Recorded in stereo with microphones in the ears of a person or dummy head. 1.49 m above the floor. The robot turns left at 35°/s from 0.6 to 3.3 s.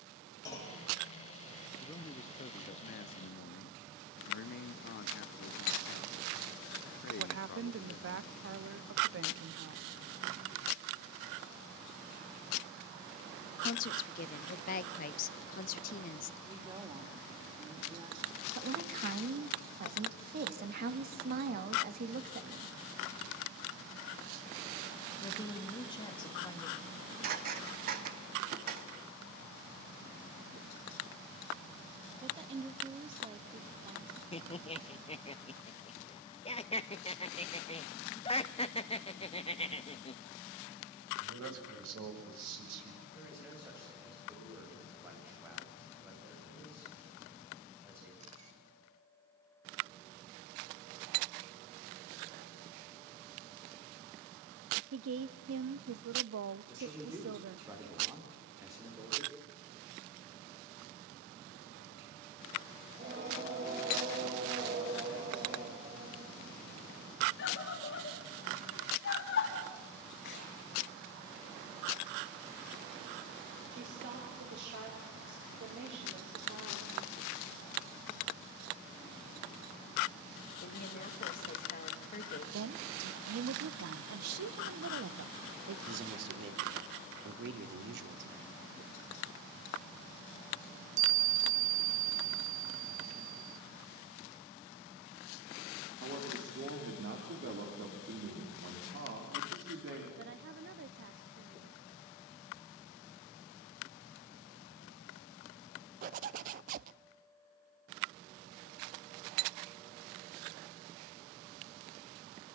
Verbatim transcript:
Giovanni was present at Mass in the morning, and remained on afterwards in the chapel. What happened in the back parlor of the banking house. Concerts were given with bagpipes, concertinas. We go on. But what a kind, pleasant face, and how he smiles as he looks at me. There'll be no chance of finding him. Get that interview so I could That's kind of soulful since you... There is no such thing as poor flesh wealth, but there is, let's say, he gave him his little bowl tipped with silver. Try to go on. Excellent order. She stopped with a sharp exclamation of surprise. Vivian Nampos has had her day. Then take aim with your gun and shoot in the middle of them. They He's almost awake again, and greedier than usual tonight. However, the swarm did not develop till afternoon, when Tom, with Mister Dane... But I have another task for you.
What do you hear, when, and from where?
0.5 s a clunk: 25° left (ahead or behind), 8.5 m; by 0.8 s 15° left (ahead or behind), 8.5 m
1.8 s a man speaking: 170° left, 0.5 m; by 8.2 s 115° left, 0.5 m
7.2 s a woman speaking: 65° right (ahead or behind), 0.7 m
13.6 s a woman speaking: 50° left (ahead or behind), 0.9 m
16.4 s a woman speaking: 25° right (ahead or behind), 3.5 m
18.6 s a woman speaking: 50° right (ahead or behind), 2 m
25.2 s a woman speaking: 20° left (ahead or behind), 2.5 m
26.8 s dishes clattering: 50° right (ahead or behind), 2.0 m
32.2 s a woman speaking: 30° right (ahead or behind), 1.7 m
34.3 s laughter: 25° left (ahead or behind), 0.8 m
41.2 s a man speaking: 85° right, 7 m
43.1 s a man speaking: 10° right (ahead or behind), 10 m
48.2 s a camera shutter: 35° right (ahead or behind), 3 m
54.9 s a woman speaking: 80° right, 0.8 m
56.7 s a man speaking: 20° right (ahead or behind), 4.5 m
62.9 s singing: 60° right (ahead or behind), 9 m
67.4 s a scream: 60° left (ahead or behind), 2.5 m
70.2 s tearing paper: 60° left (ahead or behind), 9.5 m
73.7 s a woman speaking: 65° right (ahead or behind), 5 m
80.6 s a woman speaking: 45° left (ahead or behind), 2.5 m
82.5 s a woman speaking: 80° right, 1.2 m
85.8 s a man speaking: 65° right (ahead or behind), 3.5 m
90.7 s a chime: 45° right (ahead or behind), 3 m
96.0 s a man speaking: 60° right (ahead or behind), 4.5 m
100.2 s a woman speaking: 60° right (ahead or behind), 0.8 m
106.0 s a zipper: 45° right (ahead or behind), 0.6 m